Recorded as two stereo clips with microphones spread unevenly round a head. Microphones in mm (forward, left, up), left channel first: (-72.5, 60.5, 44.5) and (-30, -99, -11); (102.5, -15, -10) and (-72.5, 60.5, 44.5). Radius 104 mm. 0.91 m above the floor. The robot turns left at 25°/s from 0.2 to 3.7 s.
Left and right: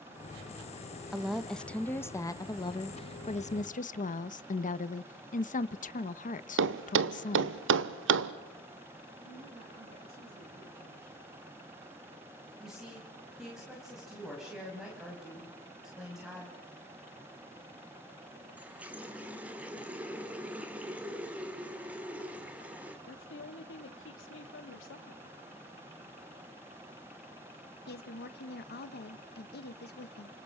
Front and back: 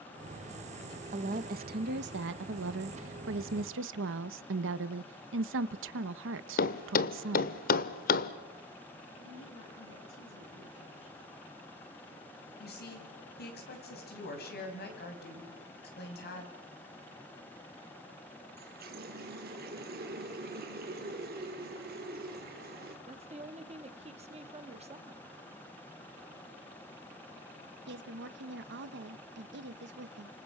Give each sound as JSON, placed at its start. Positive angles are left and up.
{"t": 1.1, "sound": "a woman speaking", "azimuth_deg": -145, "distance_m": 1.1}
{"t": 6.6, "sound": "a thud", "azimuth_deg": -80, "distance_m": 1.0}
{"t": 9.2, "sound": "a woman speaking", "azimuth_deg": -40, "distance_m": 7.0}
{"t": 12.6, "sound": "a woman speaking", "azimuth_deg": 10, "distance_m": 6.0}
{"t": 18.6, "sound": "a running tap", "azimuth_deg": -155, "distance_m": 2.0}
{"t": 23.1, "sound": "a woman speaking", "azimuth_deg": 95, "distance_m": 2.5}
{"t": 27.9, "sound": "a woman speaking", "azimuth_deg": 130, "distance_m": 1.1}